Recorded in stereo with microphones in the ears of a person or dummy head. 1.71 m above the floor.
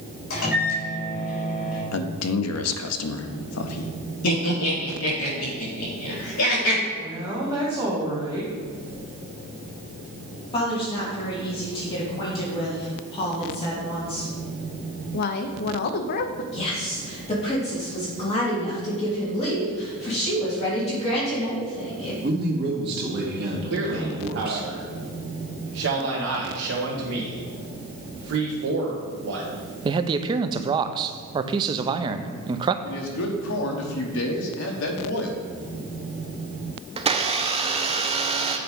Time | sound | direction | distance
0.3 | a microwave | 65° left (ahead or behind) | 3.5 m
1.9 | a man speaking | 80° left | 0.8 m
4.2 | laughter | 75° left (ahead or behind) | 4 m
7.0 | a woman speaking | 25° right (ahead or behind) | 1.7 m
10.5 | a woman speaking | 25° left (ahead or behind) | 2.5 m
15.1 | a woman speaking | 50° left (ahead or behind) | 0.7 m
16.5 | a woman speaking | 30° left (ahead or behind) | 3 m
22.2 | a man speaking | 55° right (ahead or behind) | 1.6 m
23.7 | a man speaking | 70° right (ahead or behind) | 1.2 m
29.9 | a man speaking | 25° right (ahead or behind) | 0.5 m
32.8 | a man speaking | 70° left (ahead or behind) | 1.4 m
37.0 | a blender | 30° right (ahead or behind) | 0.6 m